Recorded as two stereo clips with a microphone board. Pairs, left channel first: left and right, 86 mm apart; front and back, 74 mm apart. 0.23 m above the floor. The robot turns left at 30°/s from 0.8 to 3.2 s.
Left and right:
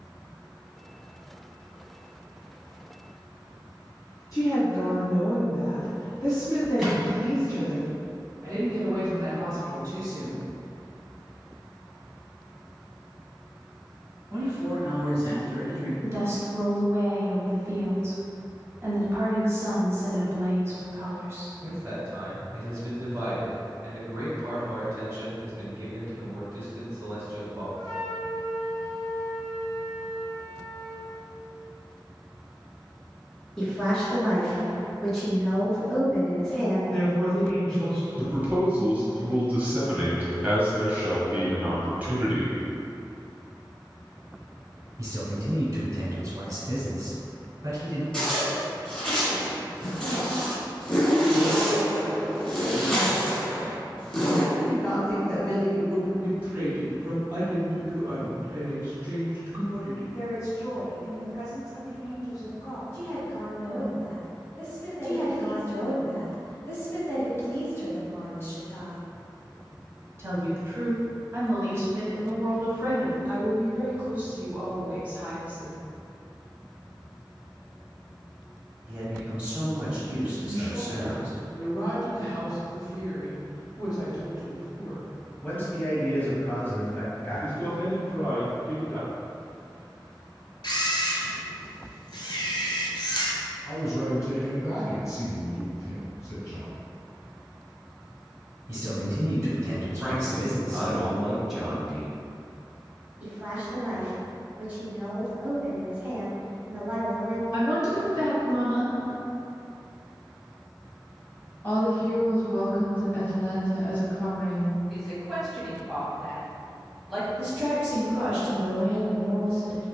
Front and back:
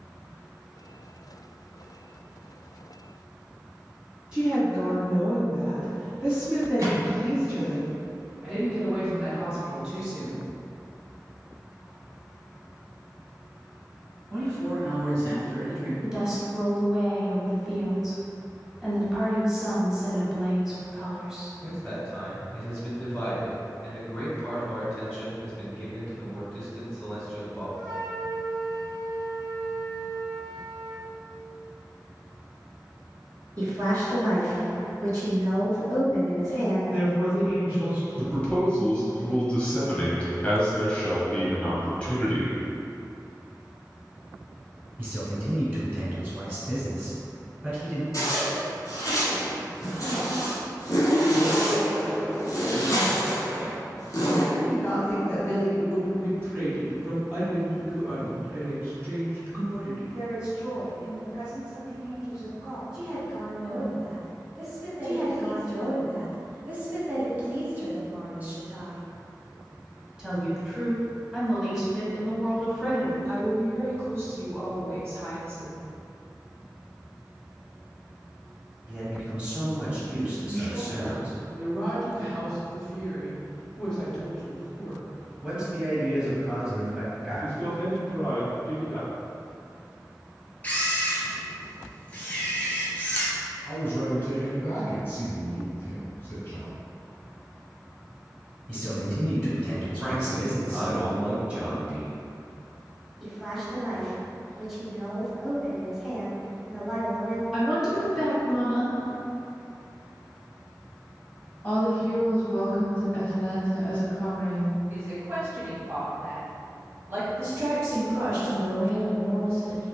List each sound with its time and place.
4.3 s a woman speaking: 110° left, 1.7 m
6.8 s a microwave: 175° right, 1.4 m
8.4 s a woman speaking: 105° right, 1.9 m
14.3 s a man speaking: 135° right, 1.3 m
16.0 s a woman speaking: 100° right, 1.1 m
21.6 s a man speaking: 95° right, 1.0 m
27.8 s a flute: straight behind, 1.8 m
33.6 s a woman speaking: 175° left, 2.0 m
36.9 s a man speaking: 155° left, 1.0 m
38.2 s a man speaking: 50° right, 1.1 m
45.0 s a man speaking: 125° right, 1.7 m
48.1 s a zipper: 10° left, 1.3 m
54.5 s a woman speaking: 30° left, 1.6 m
56.2 s a woman speaking: 145° right, 1.3 m
60.1 s a woman speaking: 110° left, 1.7 m
62.9 s a woman speaking: 115° left, 1.3 m
65.0 s a woman speaking: 125° left, 1.2 m
70.2 s a woman speaking: 105° right, 1.1 m
73.2 s a woman speaking: 150° right, 1.7 m
78.9 s a man speaking: 130° right, 0.9 m
80.4 s a woman speaking: 80° left, 1.5 m
85.4 s a man speaking: 120° left, 1.1 m
87.3 s a man speaking: 40° left, 1.3 m
90.6 s a camera shutter: 70° left, 0.6 m
93.7 s a man speaking: 50° left, 1.7 m
98.7 s a man speaking: 90° right, 1.2 m
100.0 s a man speaking: 165° right, 0.9 m
103.2 s a woman speaking: 100° right, 1.0 m
107.5 s a woman speaking: 100° left, 2.0 m
111.6 s a woman speaking: 50° left, 1.2 m
114.9 s a woman speaking: straight behind, 1.0 m
117.4 s a woman speaking: 155° right, 1.2 m